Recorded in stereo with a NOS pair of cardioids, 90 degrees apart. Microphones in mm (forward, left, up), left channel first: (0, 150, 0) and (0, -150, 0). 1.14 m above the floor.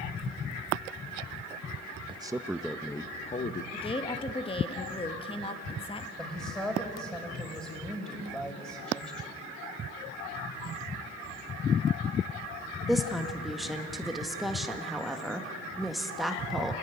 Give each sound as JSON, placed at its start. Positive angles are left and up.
{"t": 2.1, "sound": "a man speaking", "azimuth_deg": -15, "distance_m": 1.0}
{"t": 3.7, "sound": "a woman speaking", "azimuth_deg": 20, "distance_m": 1.6}
{"t": 6.2, "sound": "a woman speaking", "azimuth_deg": 0, "distance_m": 5.0}
{"t": 12.9, "sound": "a woman speaking", "azimuth_deg": 0, "distance_m": 1.7}